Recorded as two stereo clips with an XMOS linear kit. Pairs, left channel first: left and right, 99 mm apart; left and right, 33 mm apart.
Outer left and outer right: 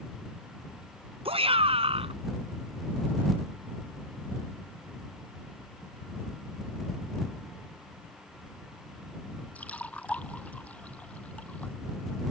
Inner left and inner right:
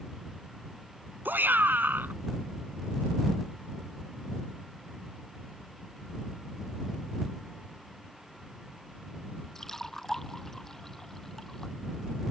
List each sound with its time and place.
1.2 s a shout: 75° right (ahead or behind)
9.6 s a splash: 15° left (ahead or behind)